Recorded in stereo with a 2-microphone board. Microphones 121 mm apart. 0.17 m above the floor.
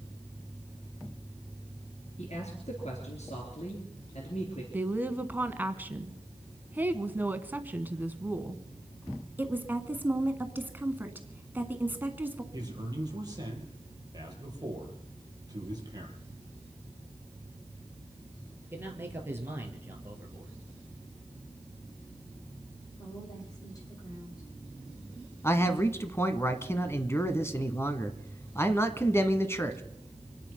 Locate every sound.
2.2 s a man speaking: 65° left (ahead or behind), 3 m
4.7 s a woman speaking: 15° right (ahead or behind), 1.2 m
9.4 s a woman speaking: 15° right (ahead or behind), 1.7 m
12.5 s a man speaking: 30° right (ahead or behind), 5 m
18.7 s a man speaking: 20° right (ahead or behind), 3.5 m
23.0 s a woman speaking: 30° left (ahead or behind), 7.5 m
25.4 s a man speaking: 20° left (ahead or behind), 1.3 m